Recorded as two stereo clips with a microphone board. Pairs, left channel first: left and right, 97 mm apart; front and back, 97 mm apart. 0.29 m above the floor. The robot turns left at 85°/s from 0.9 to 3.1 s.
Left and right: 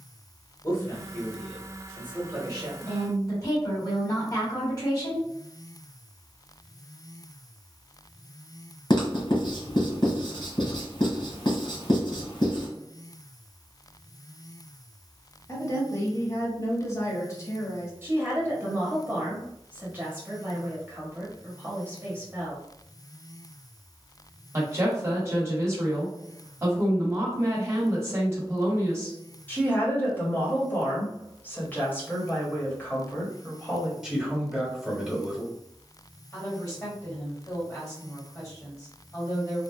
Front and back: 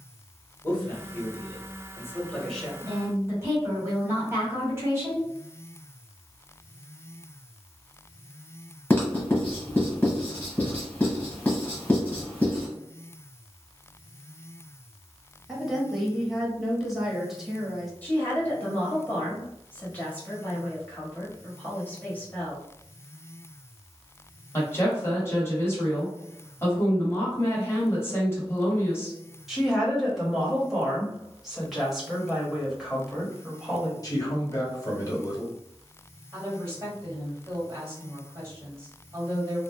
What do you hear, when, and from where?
0.6 s a man speaking: 65° left, 1.1 m; by 2.7 s 90° right, 1.1 m
2.8 s a woman speaking: 150° left, 1.8 m; by 5.3 s 125° left, 1.8 m
8.9 s writing: 75° left, 1.5 m
15.5 s a woman speaking: 95° left, 1.0 m
18.0 s a woman speaking: 50° right, 1.2 m
24.5 s a woman speaking: 45° right, 1.4 m
29.5 s a woman speaking: 95° left, 1.1 m
34.0 s a man speaking: 10° right, 1.2 m
36.3 s a woman speaking: 135° left, 1.9 m